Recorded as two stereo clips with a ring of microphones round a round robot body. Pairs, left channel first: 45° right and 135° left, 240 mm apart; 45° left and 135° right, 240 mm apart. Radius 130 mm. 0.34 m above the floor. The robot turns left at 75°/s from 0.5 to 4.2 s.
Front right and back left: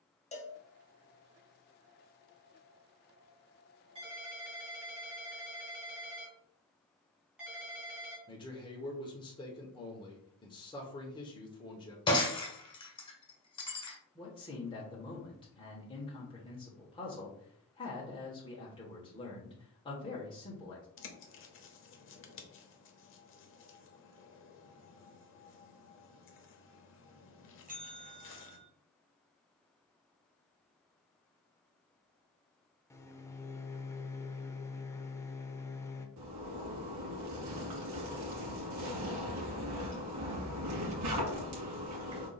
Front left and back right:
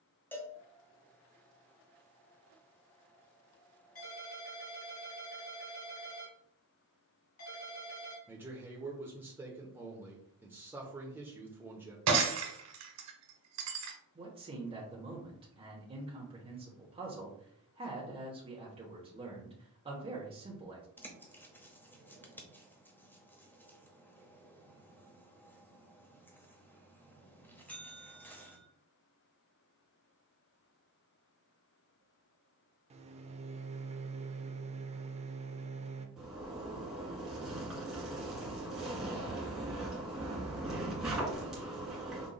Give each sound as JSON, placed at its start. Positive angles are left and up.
{"t": 0.3, "sound": "a cowbell", "azimuth_deg": -30, "distance_m": 1.0}
{"t": 4.0, "sound": "a ringtone", "azimuth_deg": 70, "distance_m": 2.5}
{"t": 8.3, "sound": "a man speaking", "azimuth_deg": -70, "distance_m": 1.0}
{"t": 12.1, "sound": "breaking glass", "azimuth_deg": -115, "distance_m": 1.6}
{"t": 14.2, "sound": "a man speaking", "azimuth_deg": -95, "distance_m": 1.1}
{"t": 21.0, "sound": "a bird", "azimuth_deg": -35, "distance_m": 0.9}
{"t": 27.7, "sound": "a bell", "azimuth_deg": 125, "distance_m": 1.3}
{"t": 32.9, "sound": "a microwave", "azimuth_deg": -110, "distance_m": 0.7}
{"t": 36.2, "sound": "a zipper", "azimuth_deg": 135, "distance_m": 1.8}